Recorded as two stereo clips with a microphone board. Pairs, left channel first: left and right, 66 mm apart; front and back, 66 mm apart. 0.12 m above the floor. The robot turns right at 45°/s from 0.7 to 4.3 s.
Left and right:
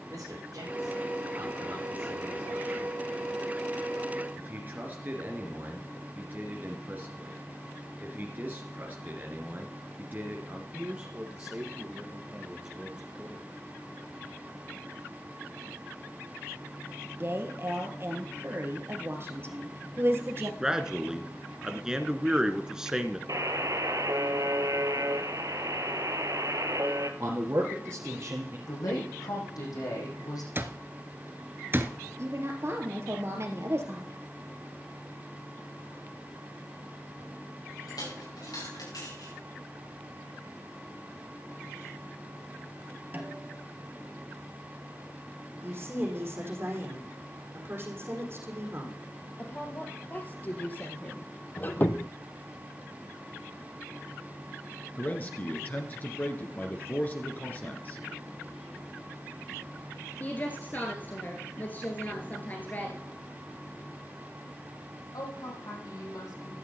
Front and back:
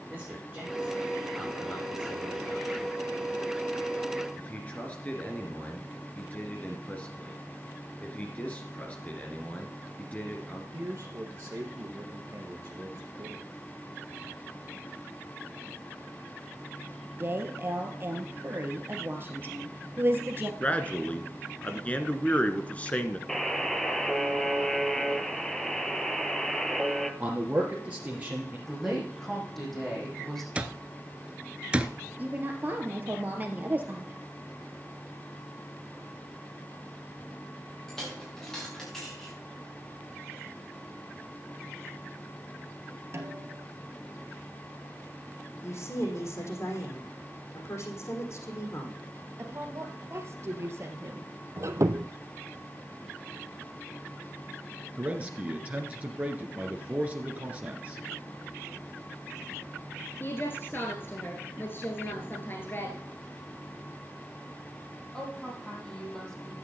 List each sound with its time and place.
0.1 s a man speaking: 120° right, 7.5 m; by 2.9 s 20° right, 7.5 m
4.4 s a man speaking: 50° right, 2 m
10.7 s a man speaking: 145° right, 2.5 m
17.2 s a woman speaking: 135° right, 2.5 m
20.6 s a man speaking: 25° right, 1.2 m
23.3 s a buzzer: 85° right, 1.2 m
27.2 s a man speaking: 120° right, 2.5 m
28.7 s a woman speaking: 85° left, 6.5 m
30.6 s an alarm clock: 120° right, 0.8 m
32.2 s a woman speaking: 125° right, 2.5 m
37.9 s a dropped coin: 85° left, 6 m
43.1 s a snare drum: 145° right, 1.8 m
45.6 s a woman speaking: 40° right, 4.5 m
49.4 s a woman speaking: 145° left, 2 m
51.6 s a squeak: 145° left, 0.8 m
55.0 s a man speaking: 130° left, 1.7 m
60.2 s a woman speaking: 35° left, 1.7 m
65.1 s a woman speaking: 75° left, 4.5 m